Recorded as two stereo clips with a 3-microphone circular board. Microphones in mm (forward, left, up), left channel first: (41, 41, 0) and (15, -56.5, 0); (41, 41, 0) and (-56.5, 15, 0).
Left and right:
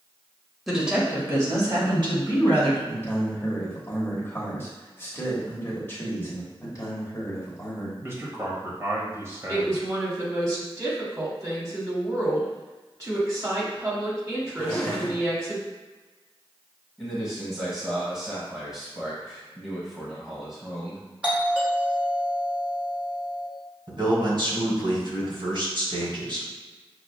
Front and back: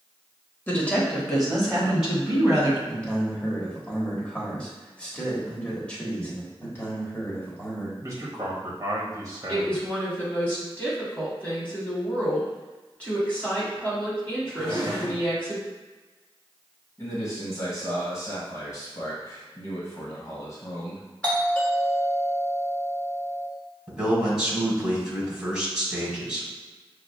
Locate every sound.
0.7 s a woman speaking: 20° right, 1.0 m; by 2.8 s 90° right, 1.9 m
2.9 s a man speaking: 70° left, 1.1 m
6.6 s a man speaking: 60° left, 1.4 m
8.0 s a man speaking: 150° right, 1.0 m
9.5 s a woman speaking: 55° right, 1.9 m
14.6 s a drawer: 150° left, 1.1 m
17.0 s a man speaking: 25° right, 1.5 m
21.2 s a doorbell: 45° right, 1.9 m
23.9 s a man speaking: 85° right, 1.6 m